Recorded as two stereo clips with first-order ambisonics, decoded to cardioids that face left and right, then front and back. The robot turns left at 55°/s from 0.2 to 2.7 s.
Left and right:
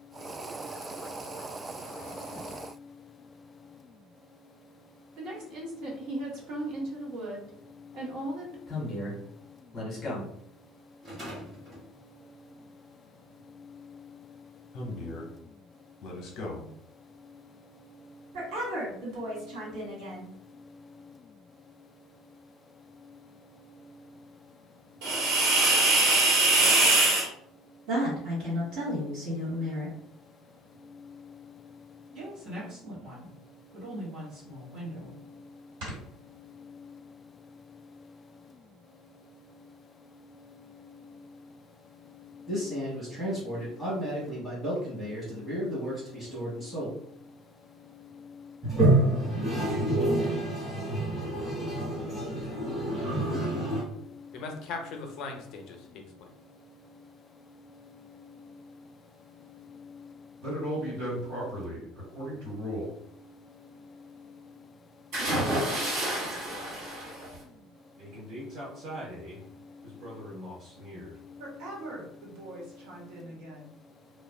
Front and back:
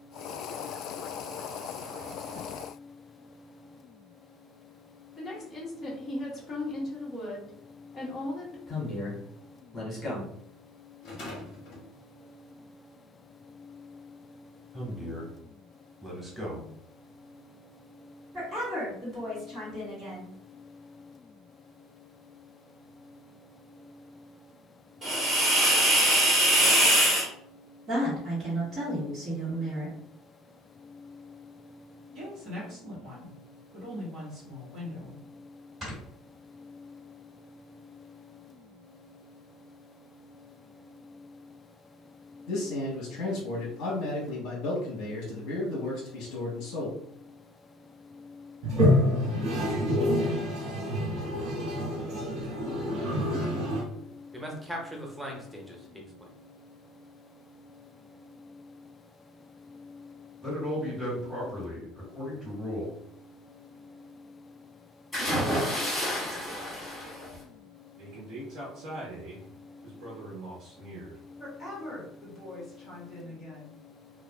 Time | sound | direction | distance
5.2 | a woman speaking | 70° right | 0.9 m
8.7 | a man speaking | 45° left | 1.0 m
11.0 | a rattle | 35° right | 1.1 m
14.7 | a man speaking | 95° left | 0.7 m
18.3 | a woman speaking | 100° right | 1.9 m
25.0 | a hiss | 105° right | 1.4 m
27.9 | a woman speaking | 110° right | 1.0 m
32.1 | a woman speaking | 125° right | 1.3 m
35.8 | snoring | 100° right | 1.7 m
42.5 | a man speaking | 5° right | 0.8 m
48.6 | a toilet flushing | 160° right | 1.2 m
54.3 | a man speaking | 95° left | 0.5 m
60.4 | a man speaking | 100° right | 1.8 m
65.1 | a splash | 80° right | 1.7 m
68.0 | a man speaking | 140° right | 0.9 m
71.4 | a woman speaking | 80° right | 1.2 m